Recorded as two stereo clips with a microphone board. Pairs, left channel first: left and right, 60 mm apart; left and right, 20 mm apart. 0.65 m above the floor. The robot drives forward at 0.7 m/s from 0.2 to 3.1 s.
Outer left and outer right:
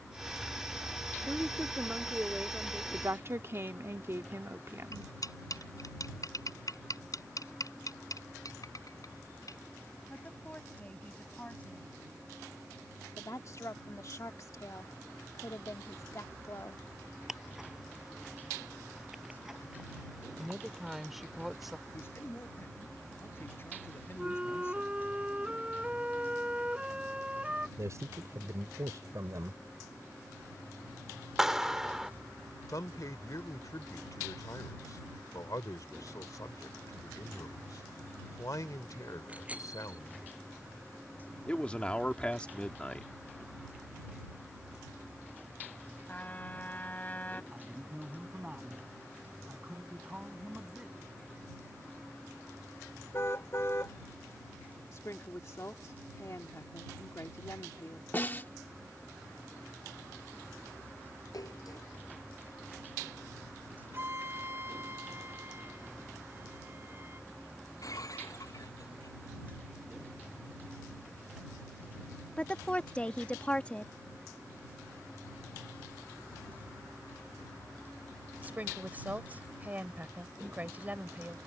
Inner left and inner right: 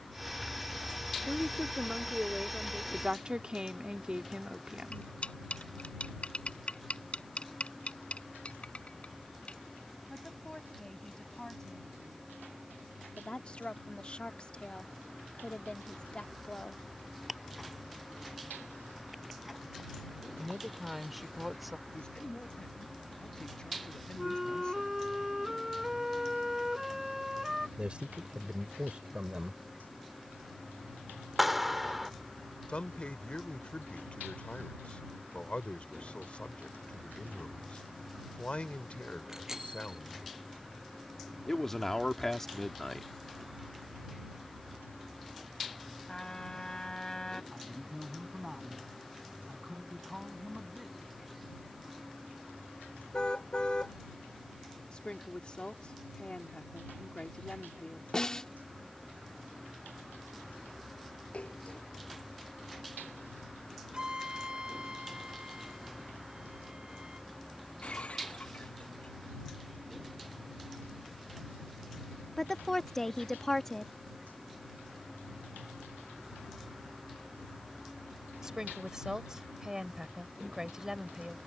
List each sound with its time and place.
1.3 s a woman speaking: 30° right (ahead or behind); by 2.8 s 15° right (ahead or behind)
2.9 s a woman speaking: 45° right (ahead or behind)
4.9 s cutlery clinking: 75° left (ahead or behind)
10.1 s a woman speaking: 25° left (ahead or behind)
13.2 s a woman speaking: 55° left (ahead or behind)
17.3 s ticking: 5° right (ahead or behind)
20.4 s a woman speaking: centre (ahead or behind)
21.9 s a man speaking: 40° left (ahead or behind)
24.2 s a flute: 20° right (ahead or behind)
27.8 s a man speaking: 60° right (ahead or behind)
31.4 s a clap: 5° right (ahead or behind)
32.7 s a man speaking: 75° left (ahead or behind)
39.3 s a bicycle bell: 25° right (ahead or behind)
41.5 s a man speaking: 20° left (ahead or behind)
46.1 s a trumpet: 30° left (ahead or behind)
47.5 s a man speaking: 20° right (ahead or behind)
53.1 s a car horn: 40° left (ahead or behind)
54.9 s a woman speaking: 55° left (ahead or behind)
58.1 s a snare drum: 30° left (ahead or behind)
61.3 s a splash: 85° left
63.9 s a violin: 45° right (ahead or behind)
67.8 s breaking glass: 75° left (ahead or behind)
72.4 s a woman speaking: 20° left (ahead or behind)
78.4 s a woman speaking: 30° right (ahead or behind)